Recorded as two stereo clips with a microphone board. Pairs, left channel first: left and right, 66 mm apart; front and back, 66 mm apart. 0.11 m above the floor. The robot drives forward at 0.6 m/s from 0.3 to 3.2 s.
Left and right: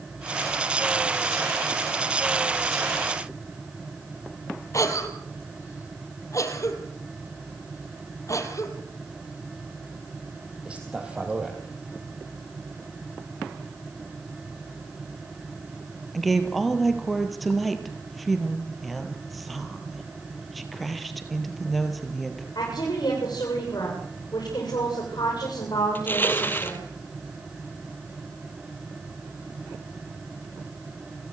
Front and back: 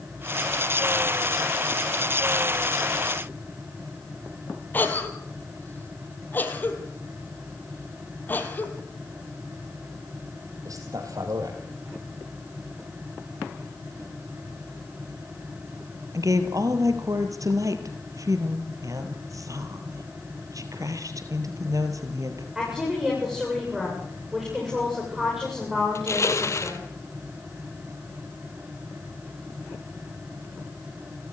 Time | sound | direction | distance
4.7 | a cough | 55° left | 3 m
10.7 | a man speaking | 160° right | 3 m
16.1 | a woman speaking | straight behind | 2.5 m
22.6 | a woman speaking | 95° left | 9.5 m
25.9 | crushing | 35° left | 1.3 m